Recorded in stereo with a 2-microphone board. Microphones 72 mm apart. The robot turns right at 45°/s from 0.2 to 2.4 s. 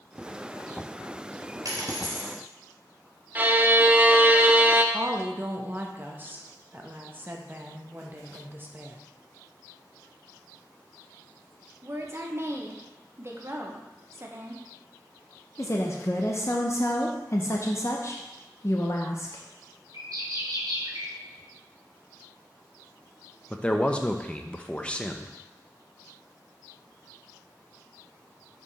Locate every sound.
1.6 s a dropped coin: 60° right, 3 m; by 2.4 s 25° right, 3 m
3.4 s a violin: 25° right (ahead or behind), 0.6 m
4.9 s a woman speaking: 25° right (ahead or behind), 0.7 m
11.8 s a woman speaking: 35° right (ahead or behind), 0.9 m
15.6 s a woman speaking: 40° left (ahead or behind), 0.7 m
19.9 s a bird: 60° right (ahead or behind), 1.2 m
23.5 s a man speaking: 15° left (ahead or behind), 0.6 m